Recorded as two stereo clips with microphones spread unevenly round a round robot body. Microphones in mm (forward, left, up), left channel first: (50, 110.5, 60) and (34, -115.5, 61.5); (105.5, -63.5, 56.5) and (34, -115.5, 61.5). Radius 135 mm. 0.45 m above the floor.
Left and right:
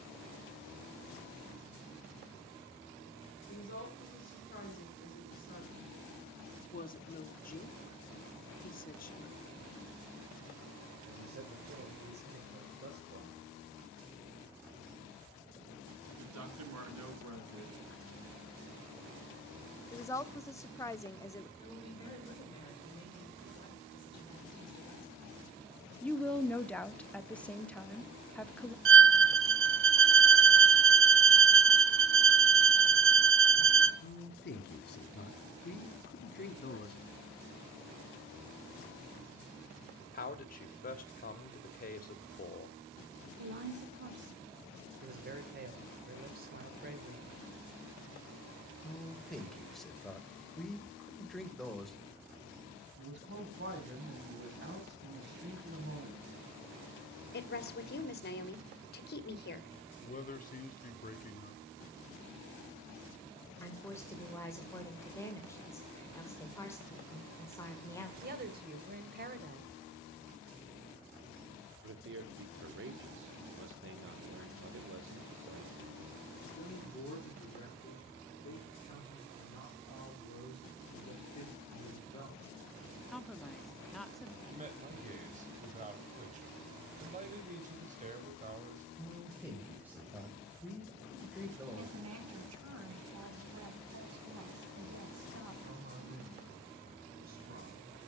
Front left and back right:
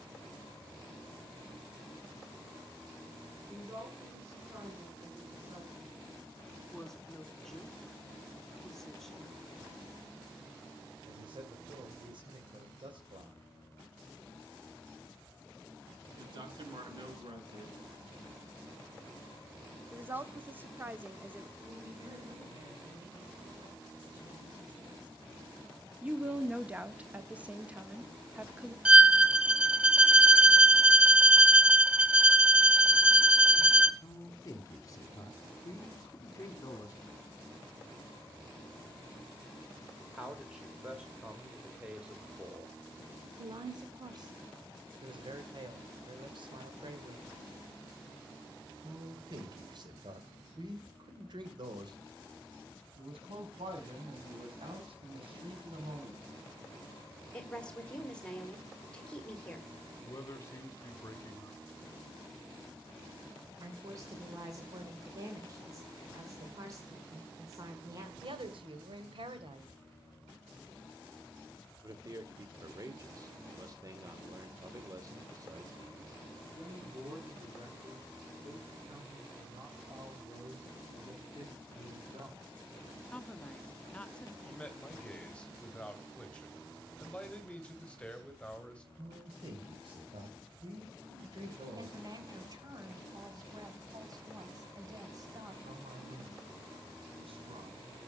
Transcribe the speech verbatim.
Result surprising for the study was both G position. As we said before, this nickel does fly. Doctor Margot grunted. The result was as surprising as it would be very difficult for me to situation. You will, no doubt, at the same time, have collected. Thank you, Satan. Please drink oil. How did she first come to the caves of Kor? Eliza Parson. She was very pale. Her lips smiled bravely. Oh, thank you, Sithar. We couldn't drink those. It was close by then, and he was out in the street in a moment. It rests with you, Miss Naomi, to keep me here. The weather seems to be breaking up. I'm forced to be wise according to their notions, else they parsnip me and starve me out. The other two were in paradise. But if they are to be courageous, must they not learn other lessons besides these? Young boards of directors of state companies are not all those of a fist under the belt. Compromise, not sub- He met my gaze without flinching, and lighted me to the stair with ours. Oh, thank you, Sithar. We couldn't drink those. As the manager turned, Bob's breath pulsed once, and Dad stopped. Come on in, Beth, my little squirrel.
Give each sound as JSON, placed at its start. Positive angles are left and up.
{"t": 3.5, "sound": "a woman speaking", "azimuth_deg": 140, "distance_m": 7.0}
{"t": 6.7, "sound": "a woman speaking", "azimuth_deg": 115, "distance_m": 1.1}
{"t": 11.1, "sound": "a man speaking", "azimuth_deg": -135, "distance_m": 3.0}
{"t": 16.2, "sound": "a man speaking", "azimuth_deg": -115, "distance_m": 6.0}
{"t": 19.9, "sound": "a woman speaking", "azimuth_deg": 155, "distance_m": 0.8}
{"t": 21.6, "sound": "a woman speaking", "azimuth_deg": 160, "distance_m": 10.0}
{"t": 26.0, "sound": "a woman speaking", "azimuth_deg": 160, "distance_m": 1.1}
{"t": 28.9, "sound": "a violin", "azimuth_deg": -65, "distance_m": 1.2}
{"t": 34.0, "sound": "a man speaking", "azimuth_deg": 80, "distance_m": 1.6}
{"t": 40.1, "sound": "a man speaking", "azimuth_deg": 135, "distance_m": 2.0}
{"t": 43.4, "sound": "a woman speaking", "azimuth_deg": -115, "distance_m": 1.4}
{"t": 45.0, "sound": "a man speaking", "azimuth_deg": -135, "distance_m": 2.5}
{"t": 48.8, "sound": "a man speaking", "azimuth_deg": 175, "distance_m": 2.0}
{"t": 53.0, "sound": "a man speaking", "azimuth_deg": -140, "distance_m": 5.0}
{"t": 57.3, "sound": "a woman speaking", "azimuth_deg": 110, "distance_m": 1.8}
{"t": 60.0, "sound": "a man speaking", "azimuth_deg": 65, "distance_m": 1.3}
{"t": 63.6, "sound": "a woman speaking", "azimuth_deg": 160, "distance_m": 2.5}
{"t": 68.2, "sound": "a woman speaking", "azimuth_deg": -140, "distance_m": 2.5}
{"t": 71.8, "sound": "a man speaking", "azimuth_deg": -100, "distance_m": 1.4}
{"t": 76.5, "sound": "a man speaking", "azimuth_deg": 155, "distance_m": 9.0}
{"t": 83.1, "sound": "a woman speaking", "azimuth_deg": 0, "distance_m": 1.0}
{"t": 84.5, "sound": "a man speaking", "azimuth_deg": -40, "distance_m": 2.0}
{"t": 89.0, "sound": "a man speaking", "azimuth_deg": -175, "distance_m": 3.0}
{"t": 91.8, "sound": "a woman speaking", "azimuth_deg": -100, "distance_m": 4.5}
{"t": 95.7, "sound": "a man speaking", "azimuth_deg": -145, "distance_m": 4.5}